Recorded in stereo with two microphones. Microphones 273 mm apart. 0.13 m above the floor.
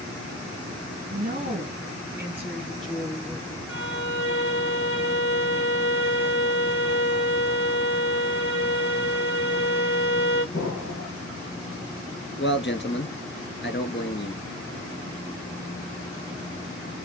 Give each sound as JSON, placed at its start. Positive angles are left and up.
{"t": 1.1, "sound": "a woman speaking", "side_deg": -35, "distance_m": 1.3}
{"t": 3.7, "sound": "a violin", "side_deg": 55, "distance_m": 3.0}
{"t": 10.5, "sound": "an explosion", "side_deg": 75, "distance_m": 2.5}
{"t": 12.4, "sound": "a man speaking", "side_deg": 45, "distance_m": 1.5}